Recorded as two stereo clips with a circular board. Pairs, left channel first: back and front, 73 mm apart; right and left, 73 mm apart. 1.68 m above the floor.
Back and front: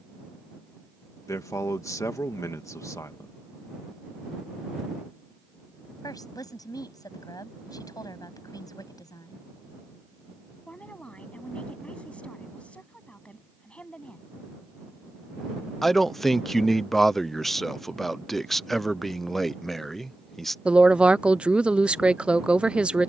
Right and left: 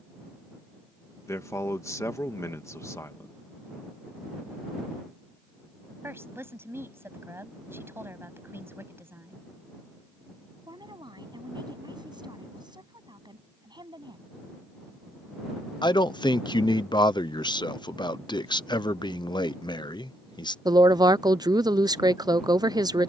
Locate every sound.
1.3 s a man speaking: 135° right
6.0 s a woman speaking: 150° left
10.7 s a woman speaking: 105° left
15.8 s a man speaking: 95° right
20.6 s a woman speaking: 75° left